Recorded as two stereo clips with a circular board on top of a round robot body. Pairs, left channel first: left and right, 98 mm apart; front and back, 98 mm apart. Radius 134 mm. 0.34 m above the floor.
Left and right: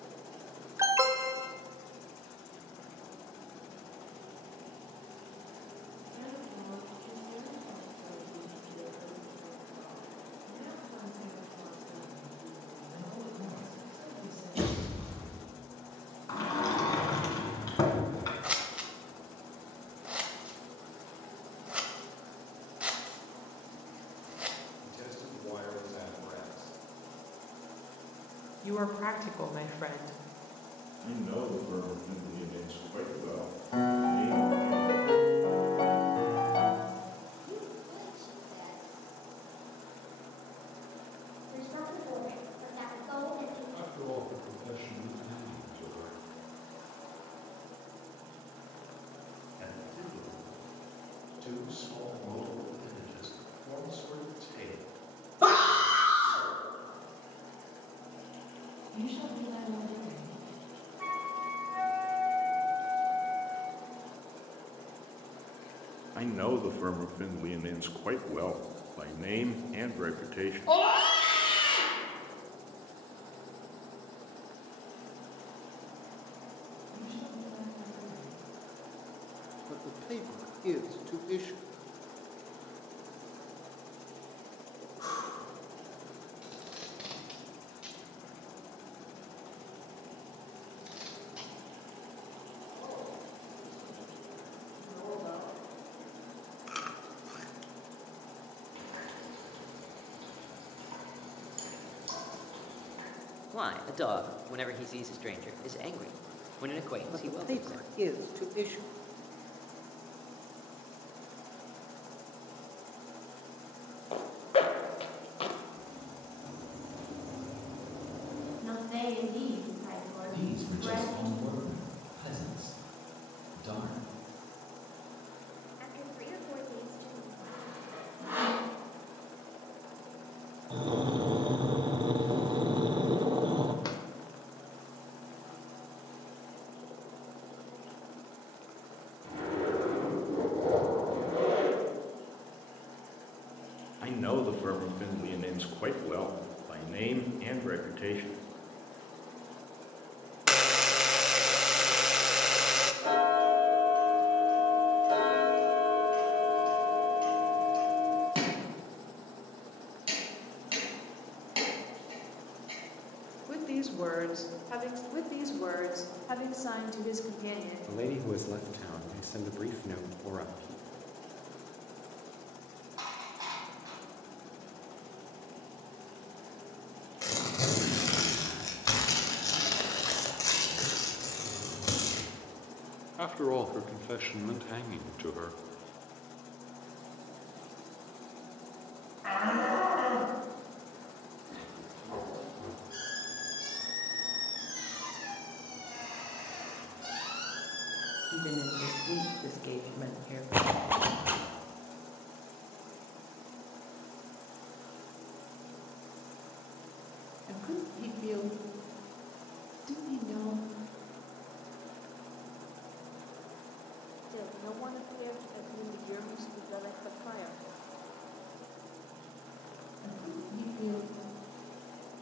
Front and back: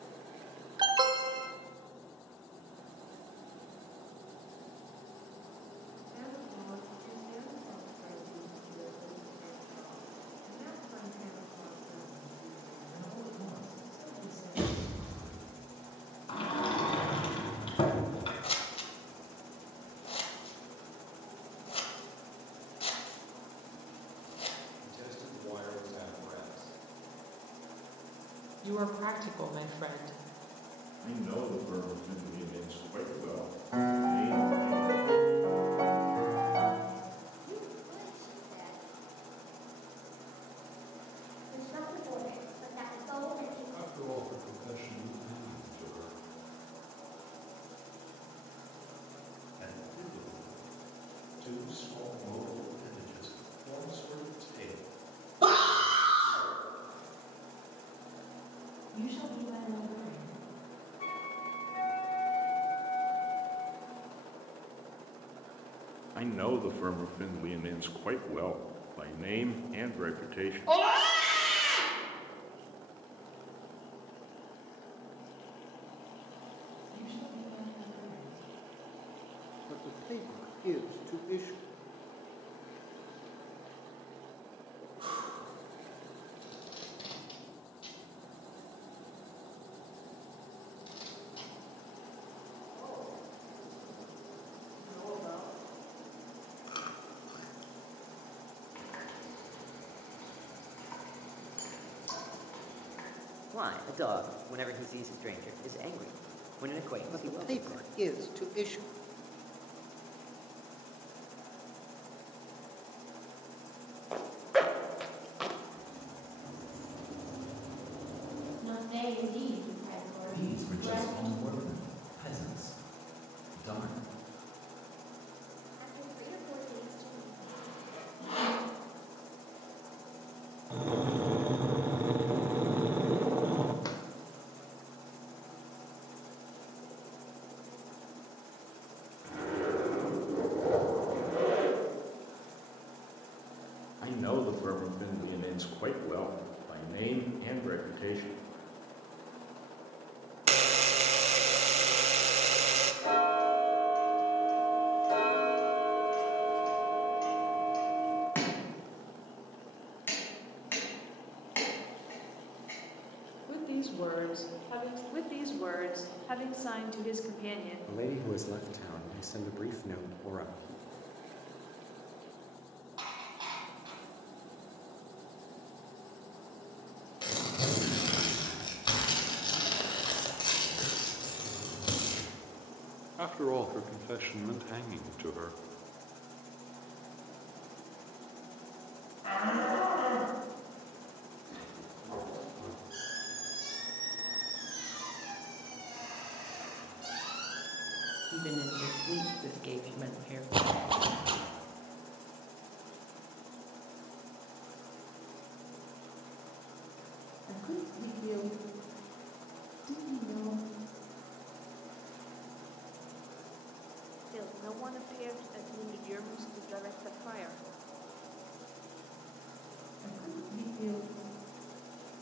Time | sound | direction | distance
0.8 | an alarm | 145° right | 1.2 m
6.1 | a woman speaking | 105° right | 3.5 m
12.9 | a man speaking | 55° right | 3 m
14.6 | a pop | 105° right | 6 m
16.3 | a sliding door | 35° left | 1.6 m
18.4 | scissors | 10° right | 1.5 m
24.8 | a man speaking | 140° left | 1.9 m
28.6 | a woman speaking | 150° left | 1.5 m
31.0 | a man speaking | 110° right | 5 m
33.7 | a piano | 125° left | 1.7 m
37.4 | a woman speaking | 125° right | 1.9 m
41.5 | a woman speaking | 120° right | 3.5 m
43.7 | a man speaking | 115° right | 4.5 m
49.6 | a man speaking | 10° left | 4 m
55.4 | a scream | 160° right | 3.5 m
58.9 | a woman speaking | 70° right | 4 m
61.0 | a flute | 15° right | 0.6 m
66.2 | a man speaking | 130° right | 0.9 m
70.7 | a scream | 90° left | 2.5 m
76.9 | a woman speaking | 135° right | 4 m
79.7 | a man speaking | 10° left | 0.8 m
85.0 | breathing | 145° left | 1.2 m
86.4 | tape being pulled | 10° right | 2 m
92.8 | a man speaking | 55° left | 2.5 m
96.7 | chewing | straight ahead | 1.0 m
98.8 | a running tap | 75° right | 2.5 m
103.5 | a man speaking | 170° left | 1.0 m
107.1 | a man speaking | 75° right | 0.8 m
114.1 | a zipper | 90° left | 1.1 m
115.7 | a sliding door | 130° right | 5 m
118.6 | a woman speaking | 160° right | 4 m
120.3 | a man speaking | 65° right | 3 m
125.8 | a woman speaking | 150° left | 1.8 m
127.4 | sawing | 20° right | 1.8 m
130.7 | breathing | 115° right | 0.8 m
133.8 | a drawer | 45° left | 0.7 m
139.2 | a zipper | 105° right | 5.5 m
144.0 | a man speaking | 25° left | 1.4 m
150.5 | a buzzer | 175° right | 0.6 m
153.0 | ticking | 50° right | 3 m
158.3 | chopping | 70° right | 4 m
163.5 | a woman speaking | 10° left | 1.4 m
165.1 | a woman speaking | 70° left | 1.4 m
167.9 | a man speaking | 35° left | 1.1 m
173.0 | dishes clattering | 140° right | 2.5 m
177.2 | tearing paper | 35° left | 1.4 m
183.2 | a man speaking | 140° left | 0.8 m
189.2 | a shout | straight ahead | 4 m
191.5 | a squeak | 135° right | 4.5 m
198.3 | a woman speaking | 115° left | 1.2 m
200.5 | a zipper | 155° right | 0.9 m
207.5 | a woman speaking | 5° left | 1.6 m
214.3 | a woman speaking | 100° left | 1.0 m
220.0 | a woman speaking | 65° left | 2 m